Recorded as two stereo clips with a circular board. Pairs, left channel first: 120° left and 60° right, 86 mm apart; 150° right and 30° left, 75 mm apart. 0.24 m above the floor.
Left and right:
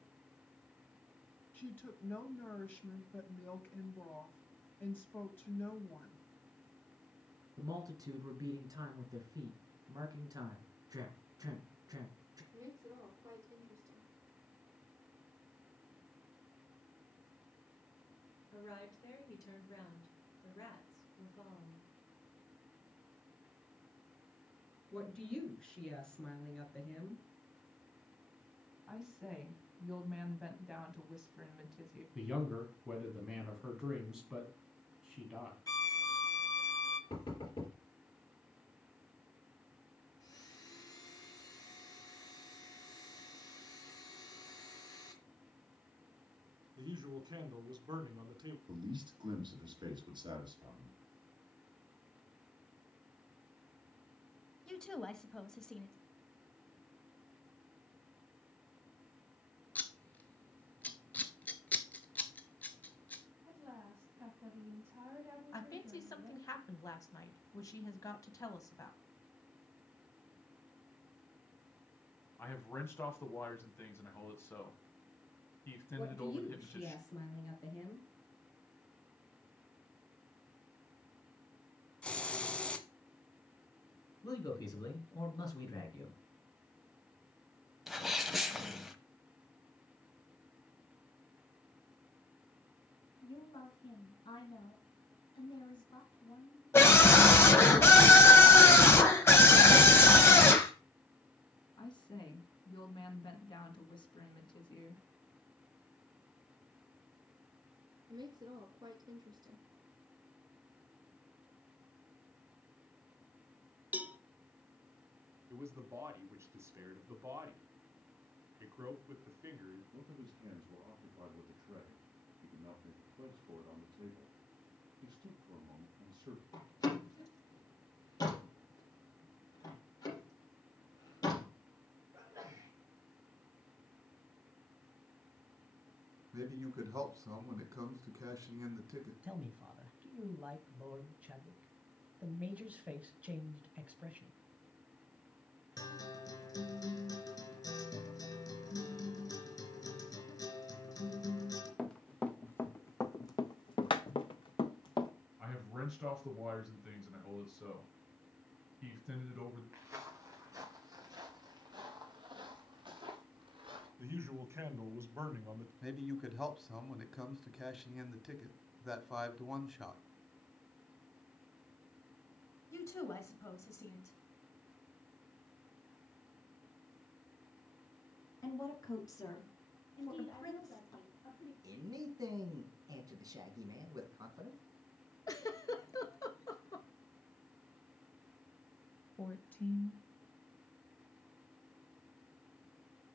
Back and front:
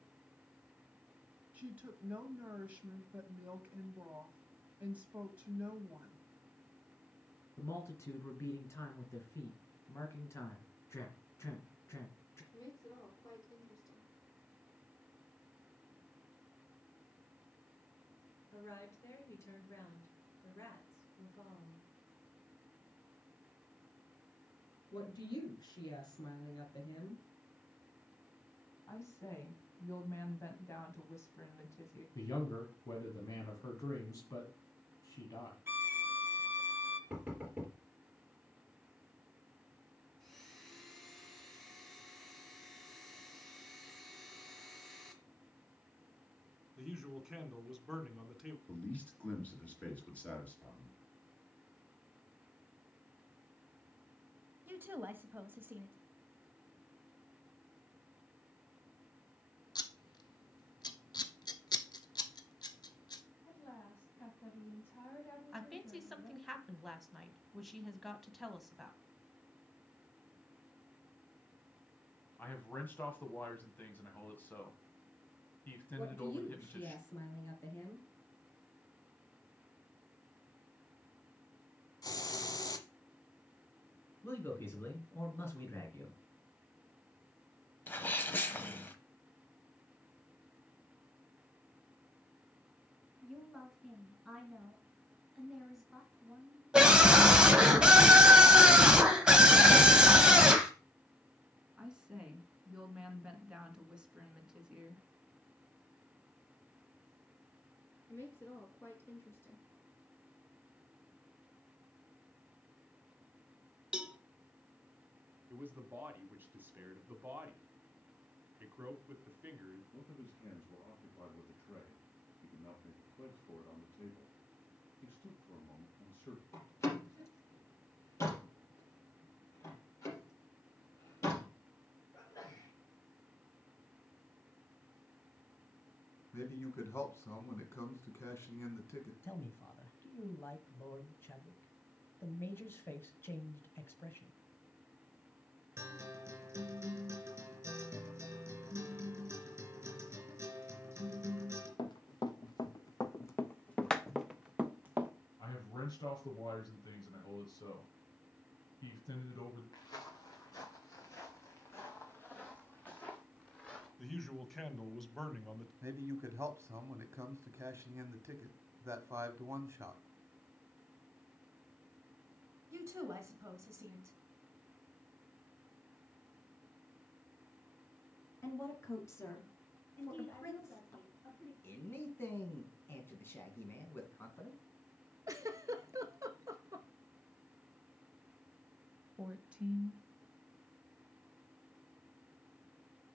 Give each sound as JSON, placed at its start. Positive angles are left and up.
{"t": 1.5, "sound": "a woman speaking", "azimuth_deg": 75, "distance_m": 1.1}
{"t": 7.6, "sound": "a man speaking", "azimuth_deg": -100, "distance_m": 2.5}
{"t": 12.5, "sound": "a woman speaking", "azimuth_deg": -115, "distance_m": 4.0}
{"t": 18.5, "sound": "a woman speaking", "azimuth_deg": 160, "distance_m": 4.0}
{"t": 24.9, "sound": "a woman speaking", "azimuth_deg": -160, "distance_m": 3.0}
{"t": 28.9, "sound": "a woman speaking", "azimuth_deg": -140, "distance_m": 1.6}
{"t": 32.1, "sound": "a man speaking", "azimuth_deg": -140, "distance_m": 2.0}
{"t": 35.7, "sound": "a violin", "azimuth_deg": 80, "distance_m": 0.7}
{"t": 37.1, "sound": "knocking", "azimuth_deg": 100, "distance_m": 3.0}
{"t": 40.2, "sound": "a blender", "azimuth_deg": 125, "distance_m": 2.0}
{"t": 46.8, "sound": "a man speaking", "azimuth_deg": -50, "distance_m": 1.8}
{"t": 48.7, "sound": "a man speaking", "azimuth_deg": -80, "distance_m": 3.0}
{"t": 54.7, "sound": "a woman speaking", "azimuth_deg": 45, "distance_m": 1.1}
{"t": 59.8, "sound": "scissors", "azimuth_deg": -170, "distance_m": 0.9}
{"t": 63.5, "sound": "a woman speaking", "azimuth_deg": -105, "distance_m": 1.9}
{"t": 65.5, "sound": "a woman speaking", "azimuth_deg": 120, "distance_m": 1.5}
{"t": 72.4, "sound": "a man speaking", "azimuth_deg": 160, "distance_m": 2.0}
{"t": 76.0, "sound": "a woman speaking", "azimuth_deg": 160, "distance_m": 3.0}
{"t": 82.0, "sound": "a hiss", "azimuth_deg": -165, "distance_m": 1.0}
{"t": 84.2, "sound": "a man speaking", "azimuth_deg": 155, "distance_m": 3.5}
{"t": 87.9, "sound": "a sneeze", "azimuth_deg": -145, "distance_m": 1.2}
{"t": 93.2, "sound": "a woman speaking", "azimuth_deg": 120, "distance_m": 1.9}
{"t": 96.7, "sound": "a scream", "azimuth_deg": 95, "distance_m": 1.0}
{"t": 101.8, "sound": "a woman speaking", "azimuth_deg": 110, "distance_m": 2.0}
{"t": 108.1, "sound": "a woman speaking", "azimuth_deg": -90, "distance_m": 3.0}
{"t": 113.9, "sound": "a cowbell", "azimuth_deg": -30, "distance_m": 0.8}
{"t": 115.5, "sound": "a man speaking", "azimuth_deg": -20, "distance_m": 1.3}
{"t": 119.9, "sound": "a man speaking", "azimuth_deg": -95, "distance_m": 3.0}
{"t": 126.5, "sound": "a door slam", "azimuth_deg": 160, "distance_m": 3.5}
{"t": 132.1, "sound": "a sneeze", "azimuth_deg": -110, "distance_m": 4.0}
{"t": 136.3, "sound": "a man speaking", "azimuth_deg": -100, "distance_m": 2.0}
{"t": 139.2, "sound": "a man speaking", "azimuth_deg": -120, "distance_m": 1.2}
{"t": 145.8, "sound": "a guitar", "azimuth_deg": 80, "distance_m": 3.5}
{"t": 151.8, "sound": "running footsteps", "azimuth_deg": -160, "distance_m": 1.3}
{"t": 155.4, "sound": "a man speaking", "azimuth_deg": -140, "distance_m": 4.0}
{"t": 159.7, "sound": "footsteps", "azimuth_deg": -120, "distance_m": 3.0}
{"t": 164.0, "sound": "a man speaking", "azimuth_deg": -65, "distance_m": 1.1}
{"t": 165.8, "sound": "a man speaking", "azimuth_deg": 25, "distance_m": 1.3}
{"t": 172.7, "sound": "a woman speaking", "azimuth_deg": 75, "distance_m": 2.5}
{"t": 178.4, "sound": "a woman speaking", "azimuth_deg": 165, "distance_m": 3.0}
{"t": 180.0, "sound": "a woman speaking", "azimuth_deg": 160, "distance_m": 4.0}
{"t": 181.6, "sound": "a man speaking", "azimuth_deg": -95, "distance_m": 2.0}
{"t": 185.3, "sound": "a giggle", "azimuth_deg": 75, "distance_m": 0.9}
{"t": 189.2, "sound": "a woman speaking", "azimuth_deg": 80, "distance_m": 1.2}